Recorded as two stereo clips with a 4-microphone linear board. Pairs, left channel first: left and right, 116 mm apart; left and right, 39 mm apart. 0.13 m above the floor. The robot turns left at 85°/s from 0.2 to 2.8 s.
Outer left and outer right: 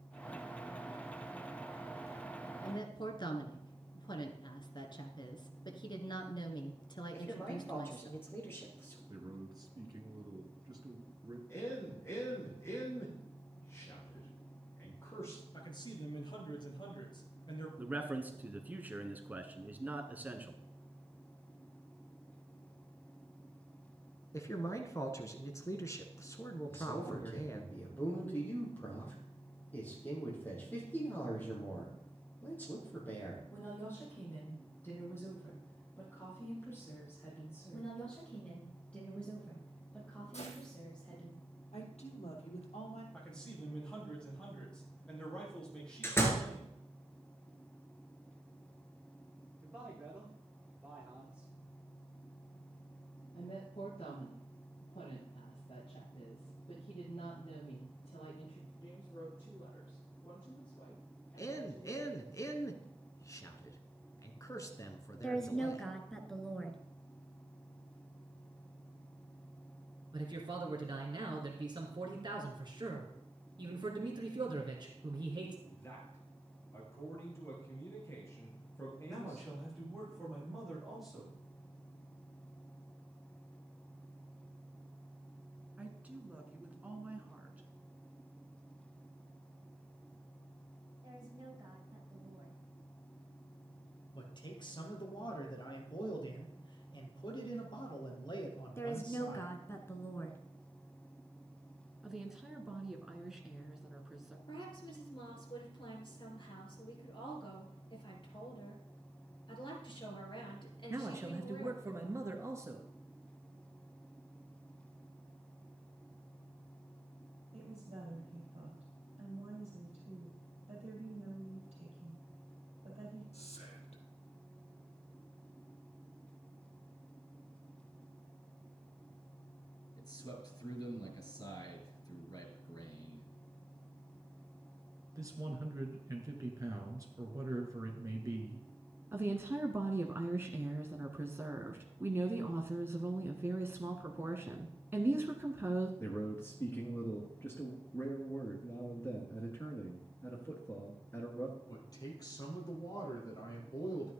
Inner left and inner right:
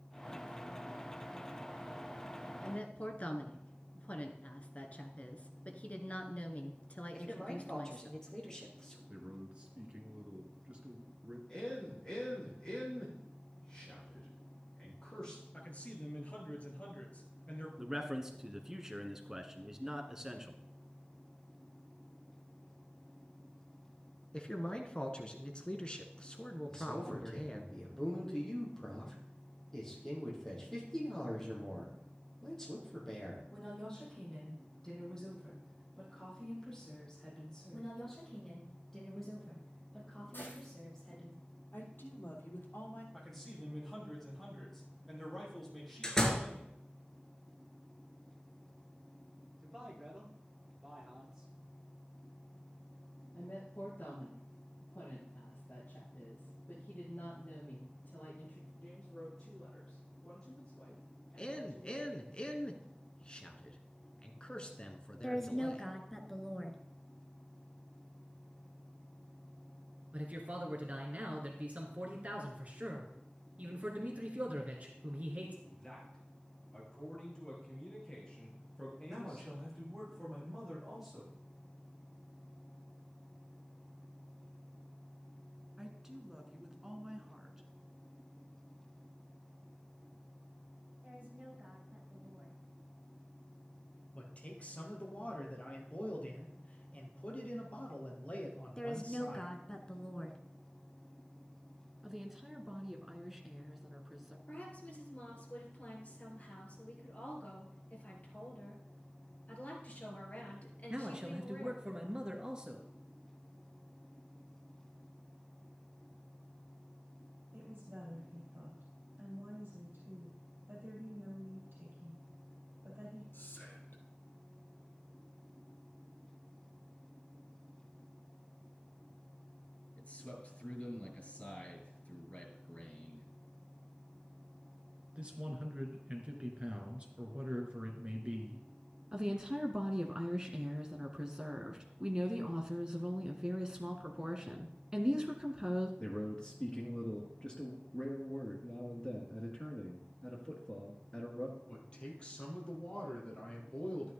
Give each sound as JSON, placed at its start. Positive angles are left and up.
{"t": 2.6, "sound": "a woman speaking", "side_deg": 35, "distance_m": 1.4}
{"t": 7.1, "sound": "a man speaking", "side_deg": 20, "distance_m": 3.0}
{"t": 9.1, "sound": "a man speaking", "side_deg": -35, "distance_m": 2.0}
{"t": 11.5, "sound": "a man speaking", "side_deg": 25, "distance_m": 5.5}
{"t": 15.5, "sound": "a man speaking", "side_deg": 40, "distance_m": 2.5}
{"t": 17.8, "sound": "a man speaking", "side_deg": -15, "distance_m": 1.1}
{"t": 24.3, "sound": "a man speaking", "side_deg": 25, "distance_m": 1.2}
{"t": 26.7, "sound": "a man speaking", "side_deg": 15, "distance_m": 4.0}
{"t": 33.5, "sound": "a woman speaking", "side_deg": 20, "distance_m": 5.0}
{"t": 37.7, "sound": "a woman speaking", "side_deg": 10, "distance_m": 4.5}
{"t": 40.3, "sound": "a gunshot", "side_deg": 70, "distance_m": 3.0}
{"t": 41.7, "sound": "a woman speaking", "side_deg": 70, "distance_m": 3.0}
{"t": 43.1, "sound": "a man speaking", "side_deg": 5, "distance_m": 4.5}
{"t": 46.0, "sound": "a door slam", "side_deg": 20, "distance_m": 1.9}
{"t": 49.6, "sound": "a man speaking", "side_deg": -10, "distance_m": 6.5}
{"t": 53.3, "sound": "a woman speaking", "side_deg": 50, "distance_m": 5.0}
{"t": 58.8, "sound": "a woman speaking", "side_deg": 20, "distance_m": 7.0}
{"t": 61.4, "sound": "a man speaking", "side_deg": 30, "distance_m": 1.2}
{"t": 65.2, "sound": "a woman speaking", "side_deg": 5, "distance_m": 1.5}
{"t": 70.1, "sound": "a man speaking", "side_deg": -40, "distance_m": 1.7}
{"t": 75.7, "sound": "a man speaking", "side_deg": 25, "distance_m": 3.0}
{"t": 79.1, "sound": "a man speaking", "side_deg": 0, "distance_m": 7.0}
{"t": 85.8, "sound": "a woman speaking", "side_deg": -15, "distance_m": 1.5}
{"t": 91.0, "sound": "a woman speaking", "side_deg": -35, "distance_m": 6.5}
{"t": 94.2, "sound": "a man speaking", "side_deg": 40, "distance_m": 2.5}
{"t": 98.8, "sound": "a woman speaking", "side_deg": 20, "distance_m": 1.2}
{"t": 102.0, "sound": "a woman speaking", "side_deg": -5, "distance_m": 1.5}
{"t": 104.5, "sound": "a woman speaking", "side_deg": 45, "distance_m": 3.0}
{"t": 110.9, "sound": "a man speaking", "side_deg": -25, "distance_m": 1.7}
{"t": 117.5, "sound": "a woman speaking", "side_deg": -60, "distance_m": 3.0}
{"t": 123.3, "sound": "whispering", "side_deg": 70, "distance_m": 3.0}
{"t": 130.0, "sound": "a man speaking", "side_deg": 35, "distance_m": 2.5}
{"t": 135.2, "sound": "a man speaking", "side_deg": -30, "distance_m": 2.0}
{"t": 139.1, "sound": "a woman speaking", "side_deg": -20, "distance_m": 1.0}
{"t": 146.0, "sound": "a man speaking", "side_deg": 20, "distance_m": 1.5}
{"t": 151.7, "sound": "a man speaking", "side_deg": 30, "distance_m": 3.0}